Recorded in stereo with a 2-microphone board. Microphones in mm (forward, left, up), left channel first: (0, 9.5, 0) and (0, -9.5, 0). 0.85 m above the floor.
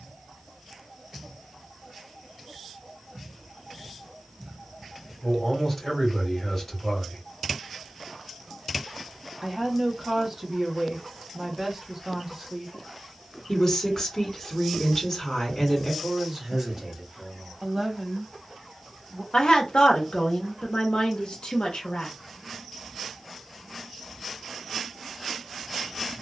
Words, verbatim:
Well, almost everybody has to buy. I had no cause to be awake. My best was gone to sleep. He was six feet three inches high, and an Ephorus hesitated for a moment. Eleven. I had thought of going, but my mind was too much harassed.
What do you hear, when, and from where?
5.2 s a man speaking: 15° left (ahead or behind), 1.8 m
9.4 s a woman speaking: 25° right (ahead or behind), 1.1 m
13.5 s a woman speaking: 30° left (ahead or behind), 1.8 m
16.0 s a man speaking: 25° right (ahead or behind), 1.5 m
17.6 s a woman speaking: 35° right (ahead or behind), 0.9 m
19.3 s a woman speaking: 60° left (ahead or behind), 1.0 m